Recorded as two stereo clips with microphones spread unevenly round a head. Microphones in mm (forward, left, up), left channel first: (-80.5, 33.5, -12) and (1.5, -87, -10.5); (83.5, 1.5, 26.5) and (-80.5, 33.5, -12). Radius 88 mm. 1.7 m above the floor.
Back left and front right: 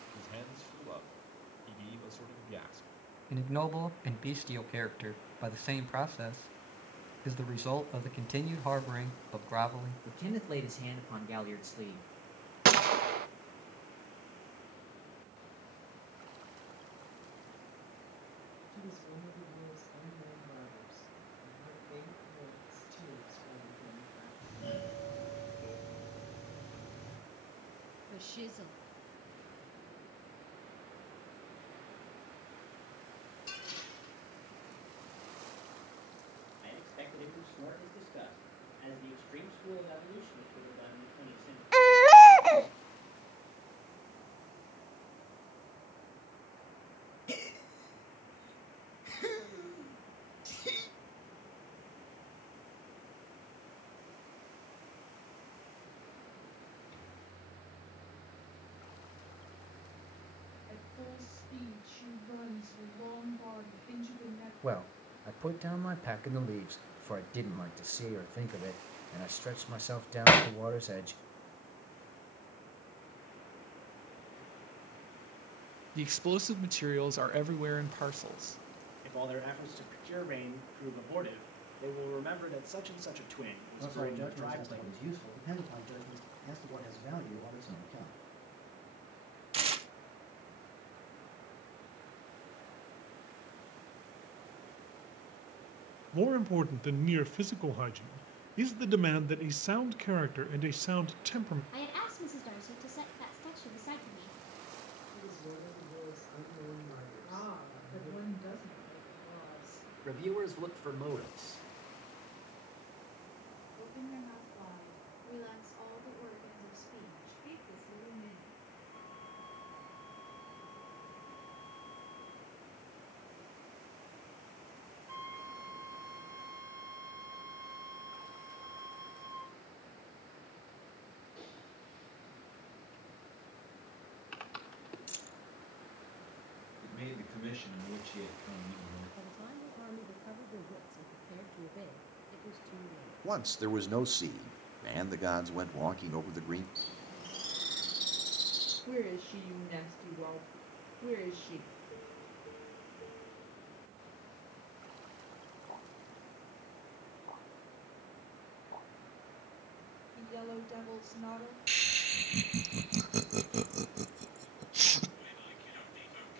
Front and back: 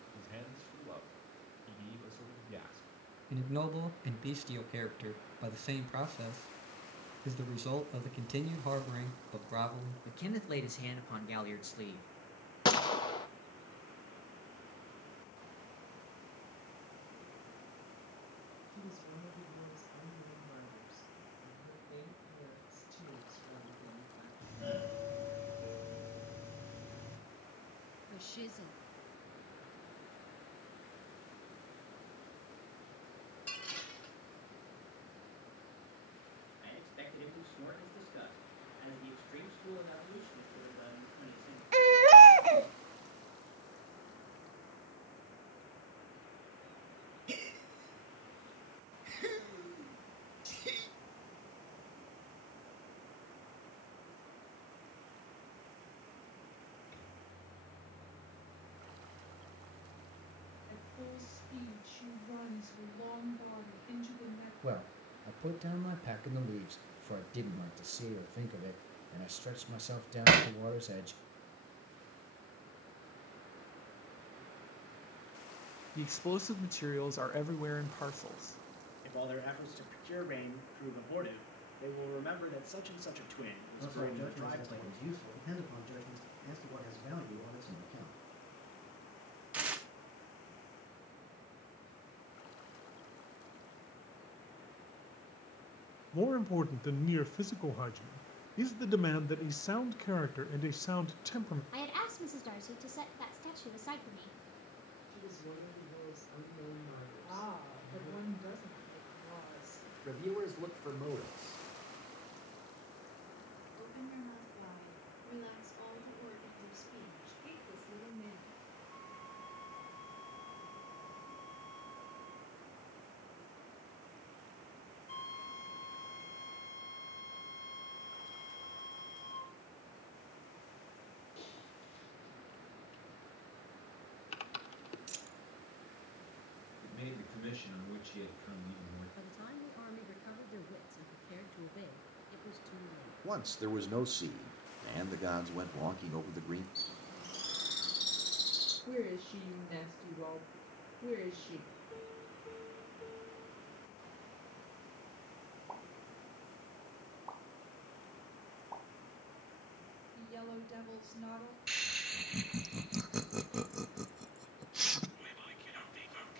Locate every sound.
0.1 s a man speaking: 105° right, 2.5 m
3.3 s a man speaking: 135° right, 1.3 m
10.1 s a man speaking: 20° left, 1.5 m
12.7 s a gunshot: 75° right, 0.6 m
18.7 s a woman speaking: 15° right, 6.5 m
24.4 s a doorbell: 70° left, 1.5 m
28.1 s a woman speaking: 25° right, 1.2 m
33.5 s dishes clattering: 65° left, 1.8 m
36.6 s a man speaking: 5° right, 7 m
41.7 s a baby crying: 145° right, 0.5 m
47.3 s a gasp: 175° left, 1.2 m
50.5 s cutlery clinking: 20° left, 5 m
56.9 s a microwave: 55° left, 2 m
60.7 s a woman speaking: 35° left, 9 m
64.6 s a man speaking: 130° right, 1.2 m
70.3 s hammering: 165° right, 0.9 m
76.0 s a man speaking: 85° right, 0.6 m
79.0 s a man speaking: 40° right, 3 m
83.8 s a man speaking: 25° right, 6.5 m
89.5 s tearing paper: 105° right, 0.9 m
96.1 s a man speaking: 65° right, 0.6 m
101.7 s a woman speaking: 55° left, 1.8 m
105.1 s a woman speaking: 15° left, 5.5 m
107.2 s a woman speaking: 60° left, 6.5 m
110.0 s a man speaking: 90° right, 3.5 m
113.8 s a woman speaking: 20° left, 5 m
117.4 s a woman speaking: 80° left, 6.5 m
118.9 s a flute: straight ahead, 4.5 m
125.1 s a flute: 20° left, 1.7 m
131.4 s typing on a keyboard: 40° left, 0.8 m
135.1 s a dropped coin: 175° left, 1.3 m
136.8 s a man speaking: 10° right, 6.5 m
139.2 s a woman speaking: 15° left, 1.0 m
143.2 s a man speaking: 115° right, 0.9 m
146.8 s a bird: 10° left, 5 m
148.9 s a woman speaking: 75° right, 2.5 m
151.9 s a piano: 60° left, 5.5 m
155.7 s a pop: 85° left, 5.5 m
160.2 s a woman speaking: 60° right, 5 m
161.7 s laughter: 100° right, 0.5 m
165.2 s whispering: 75° left, 1.6 m